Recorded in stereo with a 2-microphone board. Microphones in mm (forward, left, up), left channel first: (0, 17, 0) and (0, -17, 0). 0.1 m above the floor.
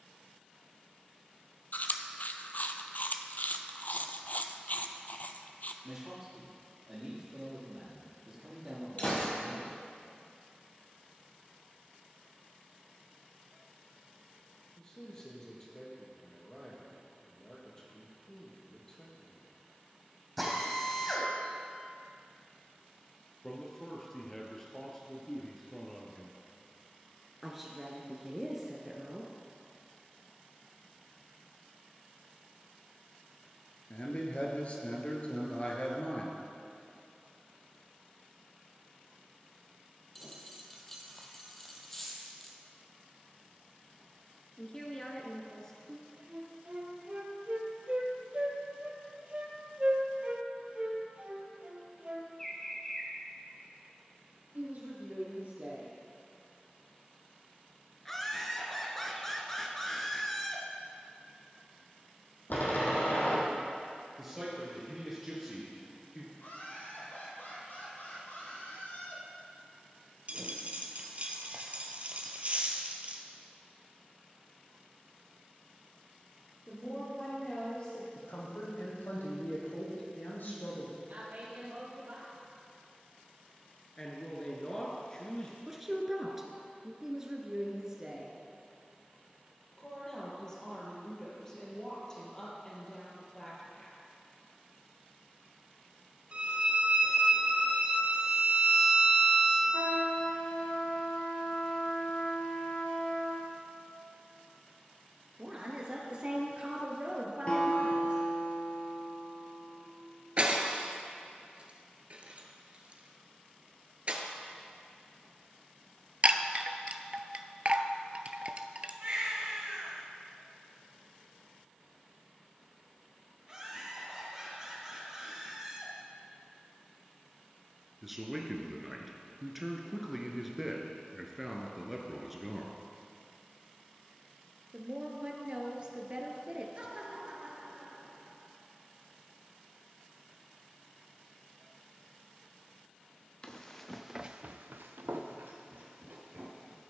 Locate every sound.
1.7 s chewing: 55° left (ahead or behind), 0.6 m
5.8 s a man speaking: 25° right (ahead or behind), 3.5 m
9.0 s a gunshot: 40° left (ahead or behind), 2.5 m
14.8 s a man speaking: 20° left (ahead or behind), 3 m
20.4 s a drill: centre (ahead or behind), 3.5 m
23.4 s a man speaking: 15° left (ahead or behind), 1.7 m
27.4 s a woman speaking: 5° right (ahead or behind), 1.2 m
33.9 s a man speaking: 40° left (ahead or behind), 1.7 m
40.1 s a dropped coin: 10° left (ahead or behind), 1.3 m
44.6 s a woman speaking: 20° left (ahead or behind), 1.1 m
45.9 s a flute: 40° right (ahead or behind), 1.1 m
52.4 s a bird: 10° left (ahead or behind), 3.5 m
54.5 s a woman speaking: 55° right (ahead or behind), 3.5 m
58.0 s laughter: 10° left (ahead or behind), 1.5 m
62.5 s a door slam: 70° left (ahead or behind), 2.5 m
64.2 s a man speaking: 5° right (ahead or behind), 2.5 m
66.4 s laughter: 70° left (ahead or behind), 4 m
70.3 s a dropped coin: 40° right (ahead or behind), 1.1 m
76.7 s a woman speaking: 40° left (ahead or behind), 2.5 m
78.2 s a woman speaking: 70° left (ahead or behind), 3.5 m
81.1 s a woman speaking: 60° right (ahead or behind), 3 m
84.0 s a man speaking: 25° left (ahead or behind), 1.1 m
85.7 s a woman speaking: 10° right (ahead or behind), 1.2 m
87.0 s a woman speaking: 20° right (ahead or behind), 1.3 m
89.8 s a woman speaking: 20° left (ahead or behind), 3 m
96.3 s a violin: 40° right (ahead or behind), 1.2 m
99.7 s a trumpet: 85° left, 4 m
105.4 s a woman speaking: 35° right (ahead or behind), 2 m
107.5 s a guitar: 35° left (ahead or behind), 1.5 m
110.4 s breaking glass: 40° right (ahead or behind), 1.1 m
116.2 s a chime: 40° right (ahead or behind), 0.6 m
119.0 s a baby crying: 55° right (ahead or behind), 4 m
123.5 s laughter: 20° right (ahead or behind), 2 m
128.0 s a man speaking: 5° right (ahead or behind), 1.2 m
134.7 s a woman speaking: 35° right (ahead or behind), 1.4 m
136.8 s laughter: 35° right (ahead or behind), 1.5 m
143.4 s running footsteps: 30° left (ahead or behind), 1.3 m; by 146.8 s 70° right (ahead or behind), 3.5 m